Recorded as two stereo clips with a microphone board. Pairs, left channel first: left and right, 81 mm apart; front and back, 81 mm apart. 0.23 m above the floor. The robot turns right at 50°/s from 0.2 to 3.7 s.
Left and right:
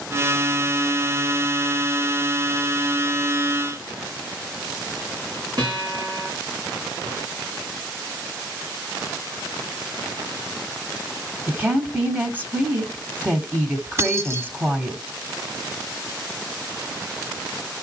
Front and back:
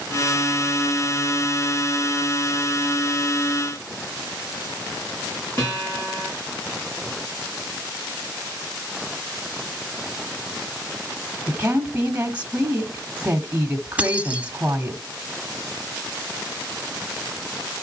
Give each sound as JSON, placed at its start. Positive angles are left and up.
{"t": 5.6, "sound": "a guitar", "azimuth_deg": -55, "distance_m": 7.0}
{"t": 11.5, "sound": "a woman speaking", "azimuth_deg": -130, "distance_m": 1.1}
{"t": 14.0, "sound": "keys jangling", "azimuth_deg": -115, "distance_m": 1.0}